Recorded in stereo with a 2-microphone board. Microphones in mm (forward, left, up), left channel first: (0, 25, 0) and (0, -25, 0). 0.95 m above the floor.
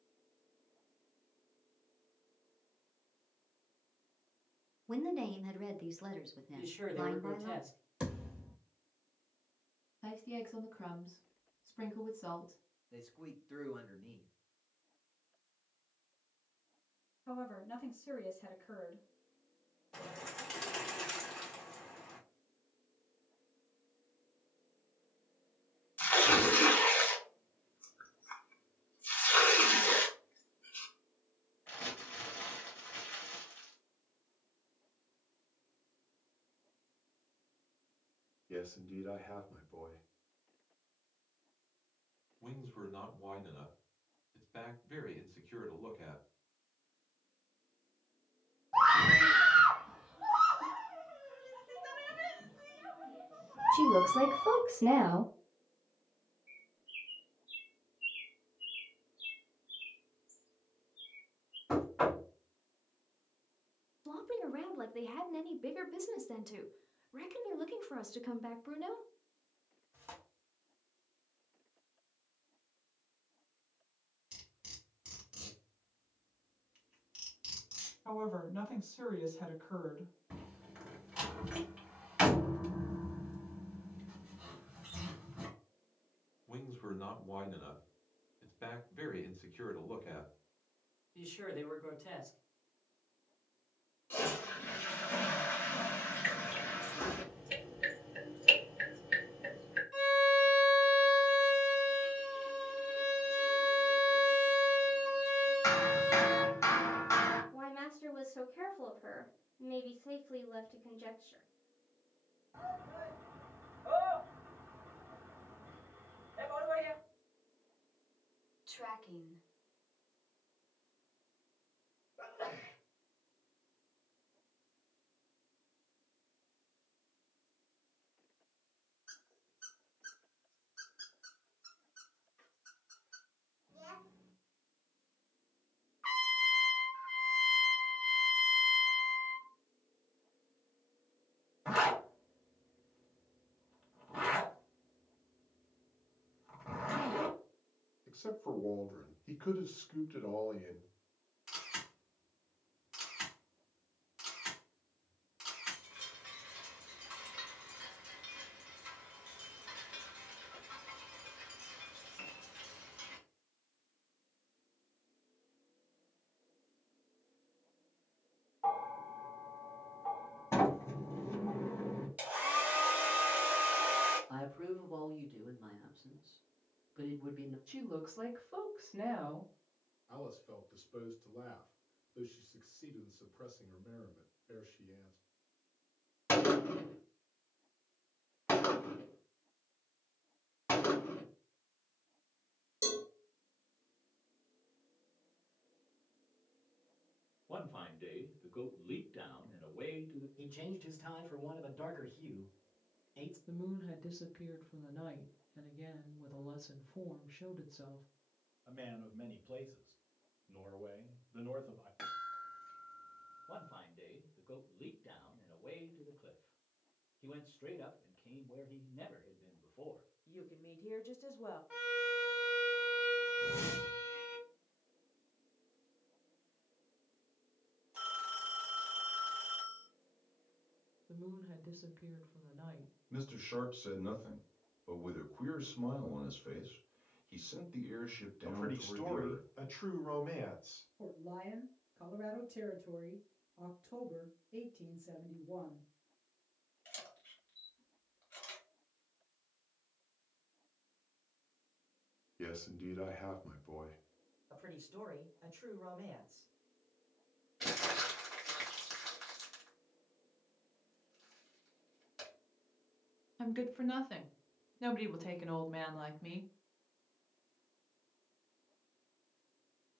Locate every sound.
4.9 s a woman speaking: 15° right (ahead or behind), 0.6 m
6.5 s a man speaking: 20° right (ahead or behind), 1.8 m
8.0 s a thud: 20° right (ahead or behind), 1.6 m
10.0 s a woman speaking: 35° left (ahead or behind), 1.7 m
12.9 s a man speaking: 5° right (ahead or behind), 0.8 m
17.3 s a woman speaking: 35° left (ahead or behind), 1.7 m
19.9 s a bird: 5° left (ahead or behind), 1.4 m
26.0 s tearing paper: 35° left (ahead or behind), 0.5 m
31.7 s crumpling: 30° left (ahead or behind), 1.7 m
38.5 s a man speaking: 25° left (ahead or behind), 1.5 m
42.4 s a man speaking: 5° left (ahead or behind), 1.3 m
48.7 s a scream: 15° right (ahead or behind), 0.6 m
53.7 s a woman speaking: 50° right (ahead or behind), 0.8 m
56.5 s a bird: 15° right (ahead or behind), 1.6 m
61.7 s knocking: centre (ahead or behind), 1.5 m
64.0 s a woman speaking: 5° right (ahead or behind), 0.6 m
69.9 s tearing paper: 45° right (ahead or behind), 1.1 m
74.3 s cutlery clinking: 20° right (ahead or behind), 1.3 m
78.0 s a woman speaking: 5° left (ahead or behind), 1.7 m
80.3 s a door slam: 20° right (ahead or behind), 1.8 m
86.5 s a man speaking: 30° left (ahead or behind), 0.7 m
91.2 s a man speaking: 15° left (ahead or behind), 1.2 m
94.1 s a toilet flushing: 45° left (ahead or behind), 0.7 m
96.2 s dripping: 15° right (ahead or behind), 1.9 m
99.9 s a violin: 10° right (ahead or behind), 1.8 m
105.6 s hammering: 65° left (ahead or behind), 0.6 m
107.5 s a woman speaking: 30° left (ahead or behind), 0.7 m
112.5 s a shout: 55° right (ahead or behind), 1.1 m
118.7 s a woman speaking: 10° right (ahead or behind), 1.8 m
122.2 s a sneeze: 50° left (ahead or behind), 0.7 m
129.1 s a squeak: 20° left (ahead or behind), 1.3 m
133.7 s a child speaking: 70° right (ahead or behind), 0.9 m
136.0 s a trumpet: 10° left (ahead or behind), 1.3 m
141.7 s a zipper: 15° right (ahead or behind), 1.6 m
148.1 s a man speaking: 25° left (ahead or behind), 1.0 m
151.5 s a camera shutter: 10° right (ahead or behind), 1.4 m
155.7 s a chime: 25° right (ahead or behind), 1.1 m
162.2 s a piano: 35° left (ahead or behind), 0.8 m
168.6 s a bell: 10° left (ahead or behind), 1.4 m
170.5 s a sliding door: 50° left (ahead or behind), 1.0 m
172.2 s a hair dryer: 35° right (ahead or behind), 1.0 m
174.3 s a man speaking: 25° right (ahead or behind), 1.5 m
177.7 s a woman speaking: 15° right (ahead or behind), 1.0 m
180.1 s a man speaking: 15° right (ahead or behind), 1.3 m
186.3 s a gunshot: 45° left (ahead or behind), 1.0 m
192.8 s a cowbell: 60° right (ahead or behind), 1.1 m
197.5 s a man speaking: 15° left (ahead or behind), 1.2 m
200.4 s a man speaking: 25° left (ahead or behind), 1.6 m
203.5 s a woman speaking: centre (ahead or behind), 0.5 m
208.7 s a man speaking: 35° right (ahead or behind), 0.7 m
212.0 s a chime: 5° right (ahead or behind), 1.1 m
213.5 s a man speaking: 40° left (ahead or behind), 0.7 m
220.3 s a woman speaking: 55° left (ahead or behind), 0.6 m
221.7 s a violin: 15° right (ahead or behind), 1.7 m
223.4 s a whoosh: 50° left (ahead or behind), 0.6 m
227.9 s a phone ringing: 30° right (ahead or behind), 1.5 m
231.1 s a woman speaking: 40° right (ahead or behind), 0.6 m
233.1 s a man speaking: 30° right (ahead or behind), 1.3 m
238.4 s a man speaking: 30° left (ahead or behind), 1.2 m
241.0 s a woman speaking: 25° right (ahead or behind), 0.8 m
246.8 s a camera shutter: 30° left (ahead or behind), 1.2 m
252.4 s a man speaking: 20° left (ahead or behind), 0.6 m
254.5 s a man speaking: 55° right (ahead or behind), 1.1 m
257.6 s crumpling: centre (ahead or behind), 1.5 m
263.4 s a woman speaking: centre (ahead or behind), 0.6 m